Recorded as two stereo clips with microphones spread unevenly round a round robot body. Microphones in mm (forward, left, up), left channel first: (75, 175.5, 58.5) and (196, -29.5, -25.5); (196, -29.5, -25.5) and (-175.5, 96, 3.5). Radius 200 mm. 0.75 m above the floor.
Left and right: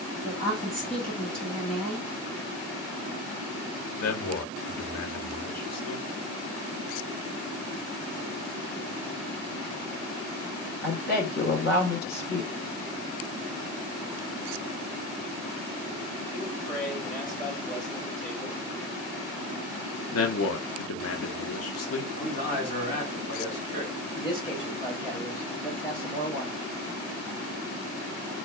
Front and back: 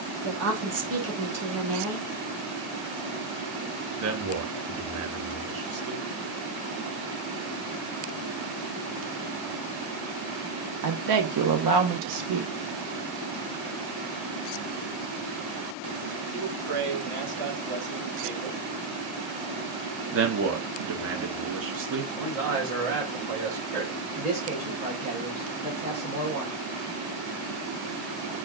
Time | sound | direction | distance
0.2 | a woman speaking | 145° right | 1.2 m
4.0 | a man speaking | 110° left | 1.2 m
10.8 | a woman speaking | 175° right | 0.9 m
16.3 | a man speaking | 175° right | 2 m
20.1 | a man speaking | 115° left | 0.7 m
22.2 | a man speaking | 155° right | 2.5 m
24.2 | a man speaking | 135° right | 1.0 m